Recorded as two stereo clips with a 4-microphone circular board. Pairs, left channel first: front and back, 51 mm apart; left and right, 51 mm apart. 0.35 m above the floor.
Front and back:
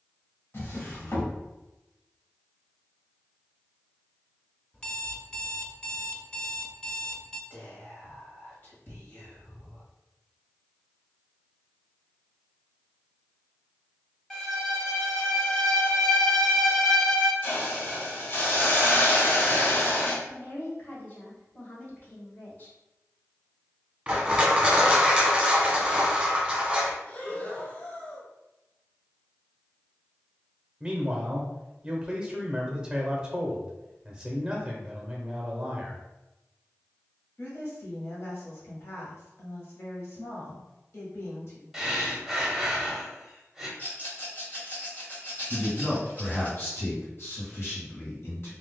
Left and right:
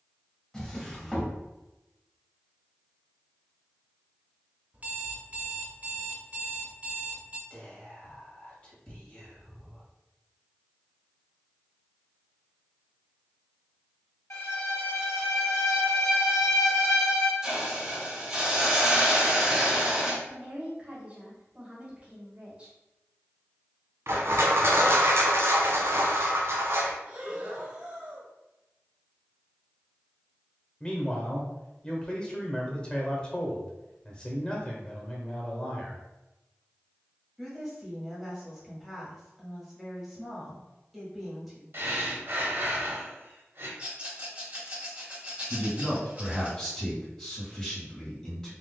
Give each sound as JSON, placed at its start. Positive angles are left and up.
{"t": 0.5, "sound": "a drawer", "azimuth_deg": 15, "distance_m": 1.1}
{"t": 4.7, "sound": "an alarm clock", "azimuth_deg": -60, "distance_m": 0.5}
{"t": 7.5, "sound": "whispering", "azimuth_deg": 35, "distance_m": 1.7}
{"t": 14.3, "sound": "a violin", "azimuth_deg": 80, "distance_m": 1.0}
{"t": 17.4, "sound": "a hiss", "azimuth_deg": -20, "distance_m": 0.9}
{"t": 20.3, "sound": "a woman speaking", "azimuth_deg": -35, "distance_m": 1.6}
{"t": 24.1, "sound": "crushing", "azimuth_deg": -110, "distance_m": 0.8}
{"t": 27.1, "sound": "breathing", "azimuth_deg": -40, "distance_m": 0.7}
{"t": 30.8, "sound": "a man speaking", "azimuth_deg": 135, "distance_m": 0.8}
{"t": 37.4, "sound": "a woman speaking", "azimuth_deg": 0, "distance_m": 1.4}
{"t": 41.7, "sound": "breathing", "azimuth_deg": -100, "distance_m": 0.8}
{"t": 43.8, "sound": "a rattle", "azimuth_deg": -40, "distance_m": 1.9}
{"t": 45.5, "sound": "a man speaking", "azimuth_deg": 20, "distance_m": 1.6}